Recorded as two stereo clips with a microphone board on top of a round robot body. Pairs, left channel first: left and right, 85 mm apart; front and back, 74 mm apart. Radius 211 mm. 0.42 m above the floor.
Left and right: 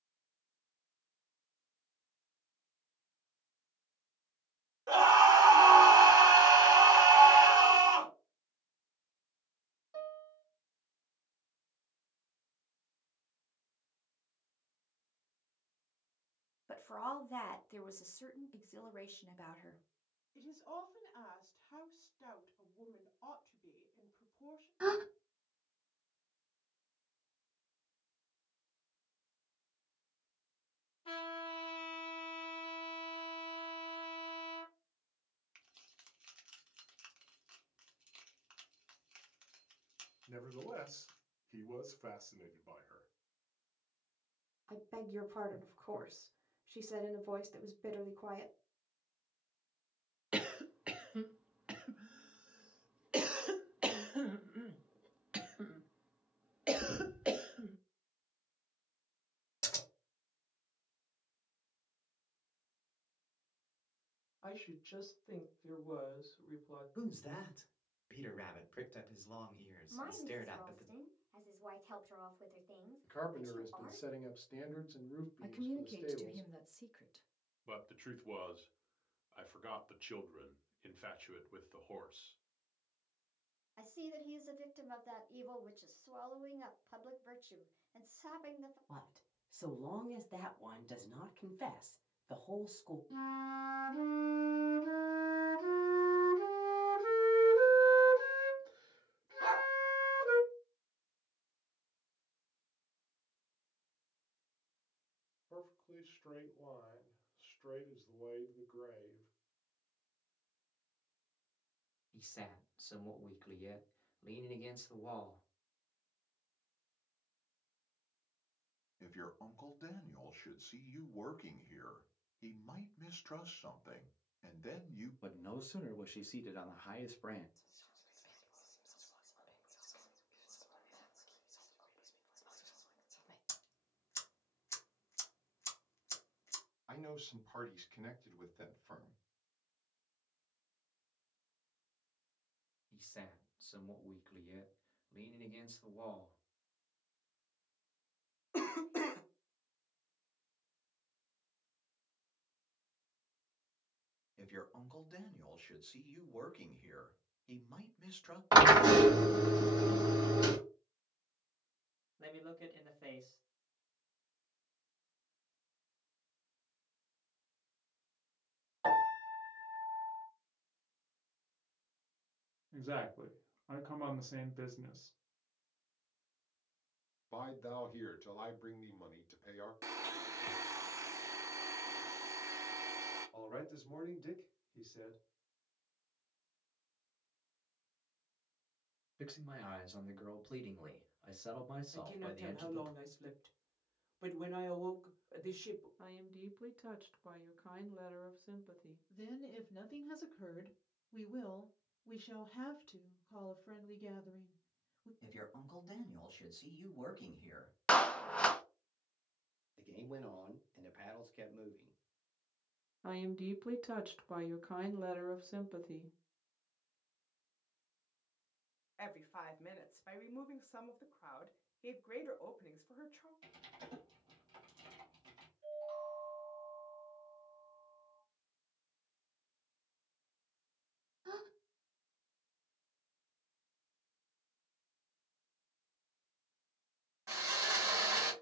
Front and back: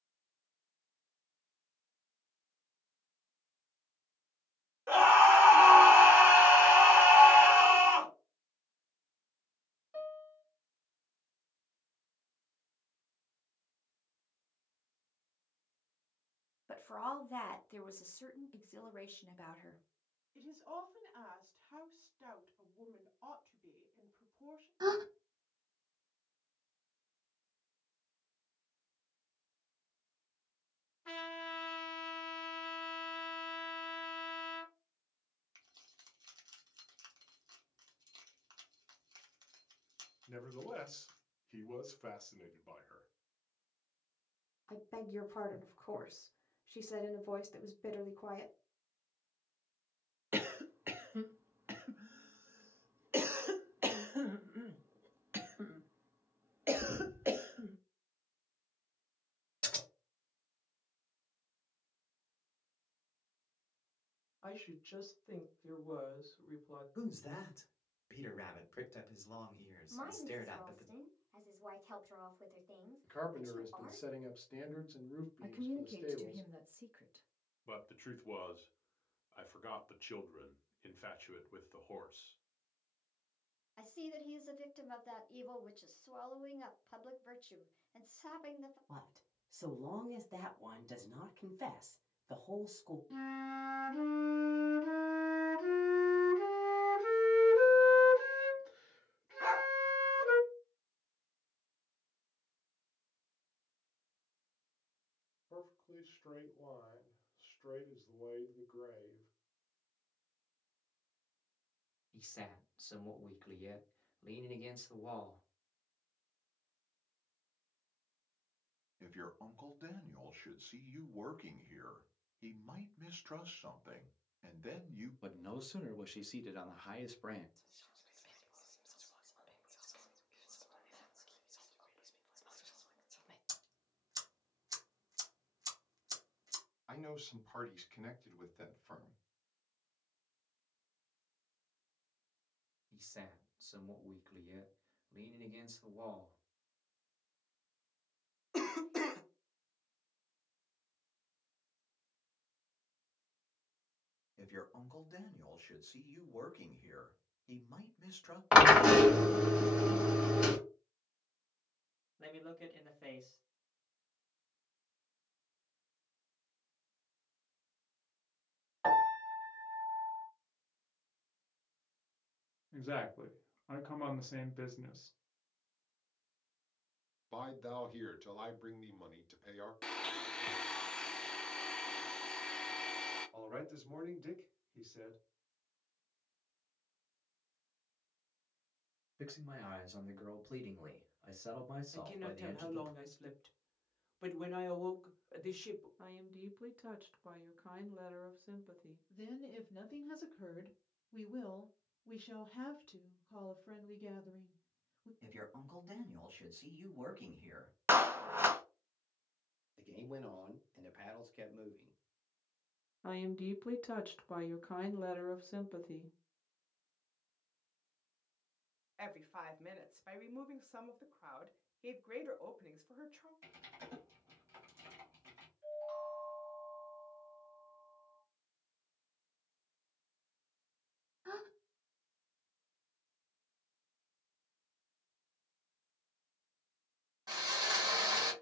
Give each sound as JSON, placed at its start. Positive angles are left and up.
{"t": 4.9, "sound": "a scream", "azimuth_deg": -125, "distance_m": 1.6}
{"t": 9.9, "sound": "a piano", "azimuth_deg": -120, "distance_m": 1.8}
{"t": 16.7, "sound": "a woman speaking", "azimuth_deg": 45, "distance_m": 0.9}
{"t": 20.4, "sound": "a woman speaking", "azimuth_deg": 120, "distance_m": 1.7}
{"t": 24.8, "sound": "a gasp", "azimuth_deg": -165, "distance_m": 0.5}
{"t": 31.1, "sound": "a trumpet", "azimuth_deg": 80, "distance_m": 0.7}
{"t": 35.5, "sound": "keys jangling", "azimuth_deg": -170, "distance_m": 0.9}
{"t": 40.3, "sound": "a man speaking", "azimuth_deg": -75, "distance_m": 1.1}
{"t": 44.7, "sound": "a woman speaking", "azimuth_deg": -40, "distance_m": 0.9}
{"t": 50.3, "sound": "a cough", "azimuth_deg": -160, "distance_m": 0.8}
{"t": 56.8, "sound": "knocking", "azimuth_deg": 50, "distance_m": 0.5}
{"t": 59.6, "sound": "scissors", "azimuth_deg": 60, "distance_m": 1.2}
{"t": 64.4, "sound": "a woman speaking", "azimuth_deg": 55, "distance_m": 1.2}
{"t": 67.0, "sound": "a man speaking", "azimuth_deg": 30, "distance_m": 1.3}
{"t": 69.9, "sound": "a woman speaking", "azimuth_deg": -130, "distance_m": 1.8}
{"t": 73.0, "sound": "a man speaking", "azimuth_deg": 55, "distance_m": 1.2}
{"t": 75.4, "sound": "a woman speaking", "azimuth_deg": -175, "distance_m": 0.9}
{"t": 77.7, "sound": "a man speaking", "azimuth_deg": -25, "distance_m": 0.9}
{"t": 83.8, "sound": "a woman speaking", "azimuth_deg": -60, "distance_m": 1.0}
{"t": 88.9, "sound": "a woman speaking", "azimuth_deg": -160, "distance_m": 1.4}
{"t": 93.1, "sound": "a flute", "azimuth_deg": -100, "distance_m": 1.8}
{"t": 99.4, "sound": "a dog barking", "azimuth_deg": -125, "distance_m": 0.7}
{"t": 105.5, "sound": "a man speaking", "azimuth_deg": 20, "distance_m": 1.0}
{"t": 112.1, "sound": "a man speaking", "azimuth_deg": 45, "distance_m": 1.4}
{"t": 119.0, "sound": "a man speaking", "azimuth_deg": 135, "distance_m": 0.9}
{"t": 125.2, "sound": "a man speaking", "azimuth_deg": 90, "distance_m": 0.8}
{"t": 127.6, "sound": "whispering", "azimuth_deg": 85, "distance_m": 0.8}
{"t": 133.5, "sound": "ticking", "azimuth_deg": 145, "distance_m": 0.7}
{"t": 136.9, "sound": "a man speaking", "azimuth_deg": -90, "distance_m": 1.9}
{"t": 142.9, "sound": "a man speaking", "azimuth_deg": 150, "distance_m": 1.3}
{"t": 148.5, "sound": "a cough", "azimuth_deg": 80, "distance_m": 1.1}
{"t": 154.4, "sound": "a man speaking", "azimuth_deg": 10, "distance_m": 1.0}
{"t": 158.5, "sound": "a drill", "azimuth_deg": -105, "distance_m": 1.7}
{"t": 162.2, "sound": "a man speaking", "azimuth_deg": -95, "distance_m": 1.4}
{"t": 168.8, "sound": "a piano", "azimuth_deg": -110, "distance_m": 1.3}
{"t": 172.7, "sound": "a woman speaking", "azimuth_deg": -65, "distance_m": 0.9}
{"t": 177.3, "sound": "a man speaking", "azimuth_deg": 90, "distance_m": 0.8}
{"t": 179.8, "sound": "a blender", "azimuth_deg": -75, "distance_m": 0.5}
{"t": 183.3, "sound": "a man speaking", "azimuth_deg": 115, "distance_m": 1.2}
{"t": 189.2, "sound": "a man speaking", "azimuth_deg": -165, "distance_m": 1.8}
{"t": 191.9, "sound": "a woman speaking", "azimuth_deg": -85, "distance_m": 1.4}
{"t": 196.0, "sound": "a woman speaking", "azimuth_deg": -145, "distance_m": 0.8}
{"t": 199.1, "sound": "a woman speaking", "azimuth_deg": 45, "distance_m": 1.0}
{"t": 205.2, "sound": "a man speaking", "azimuth_deg": 120, "distance_m": 1.4}
{"t": 207.9, "sound": "a clap", "azimuth_deg": 155, "distance_m": 0.6}
{"t": 209.8, "sound": "a man speaking", "azimuth_deg": -140, "distance_m": 1.3}
{"t": 213.0, "sound": "a woman speaking", "azimuth_deg": -35, "distance_m": 0.8}
{"t": 219.0, "sound": "a woman speaking", "azimuth_deg": 125, "distance_m": 1.0}
{"t": 223.4, "sound": "typing on a keyboard", "azimuth_deg": -125, "distance_m": 0.7}
{"t": 225.6, "sound": "a chime", "azimuth_deg": -105, "distance_m": 0.5}
{"t": 231.2, "sound": "a gasp", "azimuth_deg": -110, "distance_m": 0.5}
{"t": 237.3, "sound": "sawing", "azimuth_deg": -145, "distance_m": 1.1}